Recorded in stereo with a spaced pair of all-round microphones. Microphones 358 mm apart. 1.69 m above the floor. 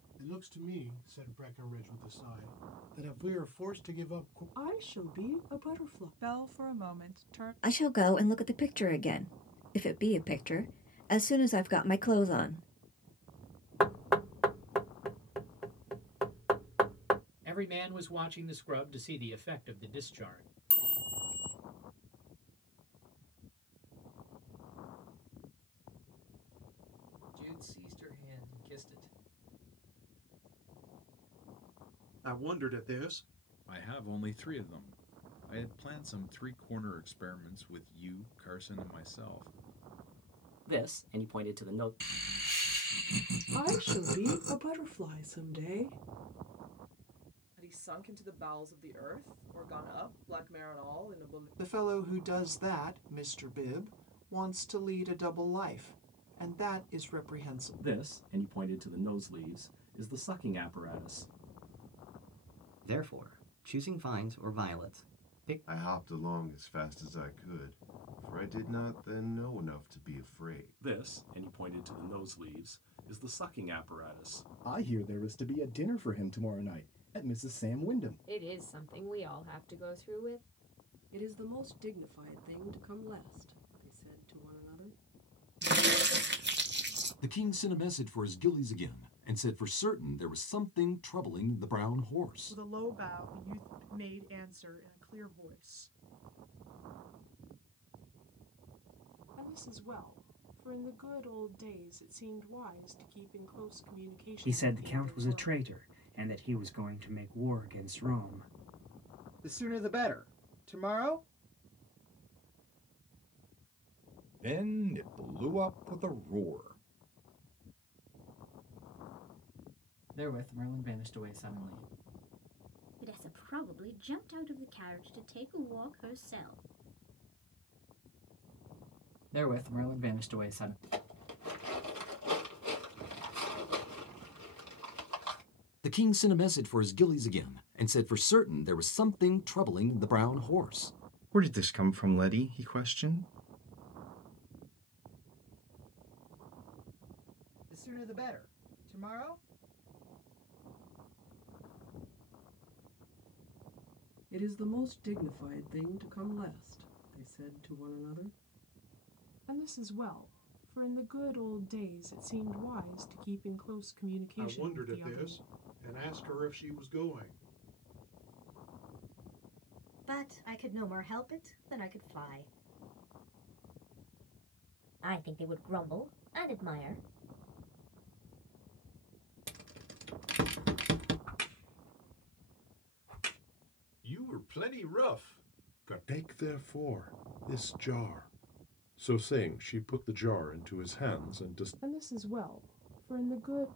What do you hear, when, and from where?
0.2 s a man speaking: 75° right (ahead or behind), 1.8 m; by 4.5 s 25° left (ahead or behind), 1.0 m
4.5 s a woman speaking: 70° right (ahead or behind), 2 m
6.2 s a woman speaking: 80° right, 0.5 m
7.6 s a woman speaking: 25° left (ahead or behind), 0.6 m
13.8 s knocking: centre (ahead or behind), 0.9 m
17.4 s a man speaking: 30° right (ahead or behind), 1.7 m
20.7 s a chime: 25° left (ahead or behind), 0.8 m
27.4 s a man speaking: 35° right (ahead or behind), 2 m
32.2 s a man speaking: 40° right (ahead or behind), 1.3 m
33.7 s a man speaking: 35° left (ahead or behind), 0.6 m
40.7 s a man speaking: 55° right (ahead or behind), 1.1 m
42.0 s laughter: 60° right (ahead or behind), 1.3 m
43.5 s a woman speaking: 25° right (ahead or behind), 1.2 m
47.6 s a woman speaking: 30° right (ahead or behind), 1.2 m
51.6 s a woman speaking: 55° right (ahead or behind), 1.2 m
57.8 s a man speaking: 80° right, 1.7 m
62.9 s a man speaking: 50° right (ahead or behind), 0.7 m
65.7 s a man speaking: 35° left (ahead or behind), 1.1 m
70.8 s a man speaking: 45° right (ahead or behind), 1.2 m
74.6 s a man speaking: 15° left (ahead or behind), 0.6 m
78.3 s a woman speaking: 10° left (ahead or behind), 0.7 m
81.1 s a woman speaking: 55° right (ahead or behind), 1.0 m
85.6 s a crack: 30° right (ahead or behind), 0.8 m
87.2 s a man speaking: 80° left, 0.9 m
92.5 s a woman speaking: 40° right (ahead or behind), 0.7 m
99.4 s a woman speaking: 55° right (ahead or behind), 1.3 m
104.5 s a man speaking: 70° right (ahead or behind), 2.5 m
109.4 s a woman speaking: 5° right (ahead or behind), 0.6 m
114.4 s a man speaking: 20° right (ahead or behind), 0.5 m
120.2 s a man speaking: 35° right (ahead or behind), 2.5 m
123.0 s a woman speaking: 40° right (ahead or behind), 0.9 m
129.3 s a man speaking: 60° right (ahead or behind), 1.6 m
130.8 s dishes clattering: 55° right (ahead or behind), 1.9 m
135.8 s a man speaking: 65° left (ahead or behind), 0.5 m
141.3 s a man speaking: 40° right (ahead or behind), 0.5 m
147.7 s a woman speaking: 25° right (ahead or behind), 1.6 m
154.3 s a woman speaking: 75° right (ahead or behind), 1.9 m
159.5 s a woman speaking: 50° right (ahead or behind), 0.8 m
164.4 s a man speaking: 55° right (ahead or behind), 1.6 m
170.1 s a woman speaking: 60° right (ahead or behind), 1.4 m
175.0 s a woman speaking: 70° right (ahead or behind), 1.3 m
179.5 s a rattle: 35° right (ahead or behind), 0.7 m
181.3 s a crack: 45° right (ahead or behind), 1.3 m
184.0 s a man speaking: 45° left (ahead or behind), 0.9 m
186.1 s a man speaking: 30° left (ahead or behind), 0.7 m
191.8 s a woman speaking: 10° right (ahead or behind), 0.5 m